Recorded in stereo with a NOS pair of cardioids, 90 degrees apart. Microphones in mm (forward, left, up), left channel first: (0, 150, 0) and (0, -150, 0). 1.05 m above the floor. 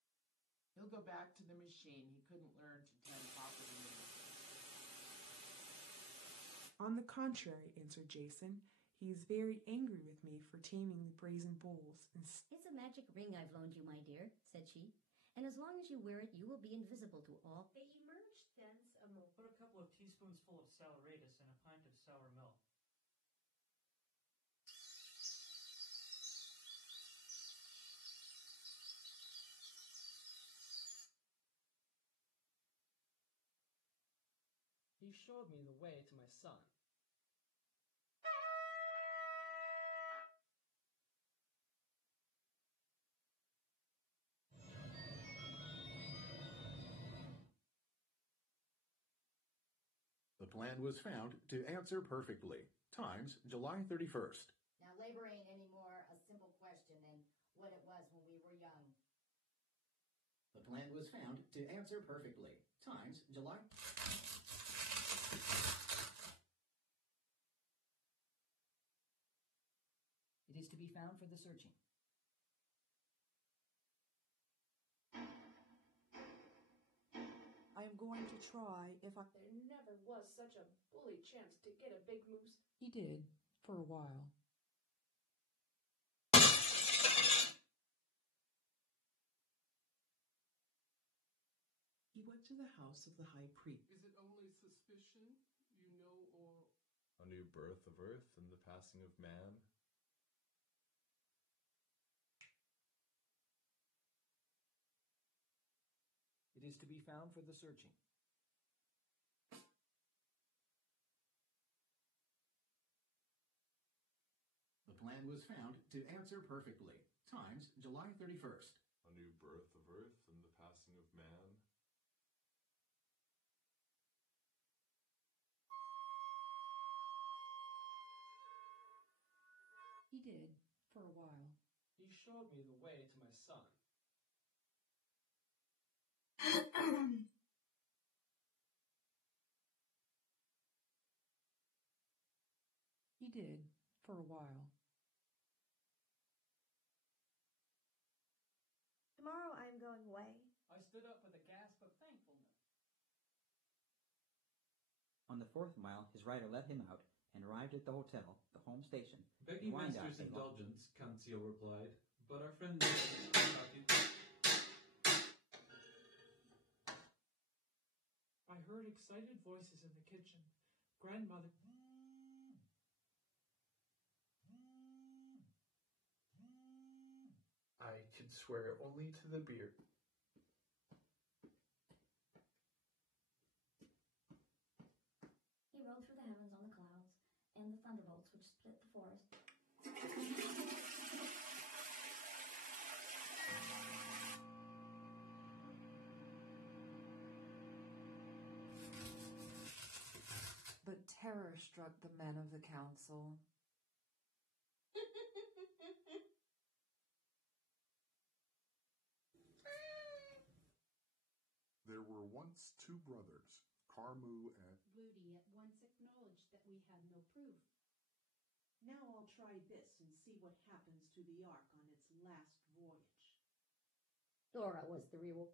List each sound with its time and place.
0.8 s a woman speaking: straight ahead, 1.7 m
3.0 s a hiss: 20° right, 1.6 m
6.8 s a woman speaking: 50° right, 0.6 m
12.5 s a woman speaking: 55° right, 0.6 m
17.7 s a woman speaking: 30° right, 2.5 m
19.4 s a man speaking: 15° right, 2.0 m
24.7 s a bird: 35° right, 1.3 m
35.0 s a man speaking: 60° left, 0.6 m
38.2 s a trumpet: 20° right, 1.8 m
44.5 s a phone ringing: 25° right, 3 m
50.4 s a man speaking: 5° left, 0.6 m
54.8 s a woman speaking: 25° right, 2.5 m
60.5 s a man speaking: 20° right, 1.6 m
63.7 s a crack: 65° right, 1.1 m
70.5 s a man speaking: 25° left, 0.9 m
75.1 s ticking: 40° right, 2 m
77.8 s a woman speaking: 15° right, 0.5 m
79.3 s a woman speaking: 20° right, 2.5 m
82.8 s a woman speaking: 15° left, 0.5 m
86.3 s breaking glass: 20° left, 0.7 m
92.2 s a woman speaking: 40° right, 1.1 m
93.9 s a woman speaking: 5° right, 2 m
97.2 s a man speaking: 40° left, 0.6 m
102.4 s a finger snap: 10° right, 3 m
106.5 s a man speaking: 5° left, 0.7 m
109.5 s a snare drum: 60° right, 0.9 m
114.9 s a man speaking: 65° right, 1.3 m
119.0 s a man speaking: 5° right, 2 m
125.7 s a flute: 45° right, 0.8 m
130.1 s a woman speaking: 25° right, 1.1 m
132.0 s a man speaking: 15° right, 2.5 m
136.4 s throat clearing: 60° left, 0.7 m
143.2 s a woman speaking: 5° right, 0.5 m
149.2 s a woman speaking: 5° left, 0.9 m
150.7 s a man speaking: 10° right, 1.9 m
155.3 s a man speaking: 70° right, 0.5 m
159.4 s a man speaking: 25° right, 2.5 m
162.8 s hammering: 35° right, 2.5 m
165.5 s a clunk: 10° right, 3 m
168.5 s a woman speaking: 25° right, 2.5 m
171.6 s a phone buzzing: 10° right, 2.5 m
177.8 s a man speaking: 10° right, 1.4 m
179.8 s footsteps: 25° right, 3 m
185.7 s a woman speaking: 30° right, 2.5 m
189.3 s a toilet flushing: 25° right, 0.6 m
193.4 s a microwave: 10° left, 1.4 m
198.7 s a crack: 5° right, 3 m
200.8 s a woman speaking: 10° right, 0.9 m
204.9 s laughter: 15° right, 3.5 m
209.3 s a cat meowing: 30° right, 3 m
211.8 s a man speaking: 10° right, 0.6 m
214.8 s a woman speaking: 25° right, 2.0 m
218.8 s a woman speaking: 25° right, 1.4 m
224.5 s a woman speaking: 5° left, 0.6 m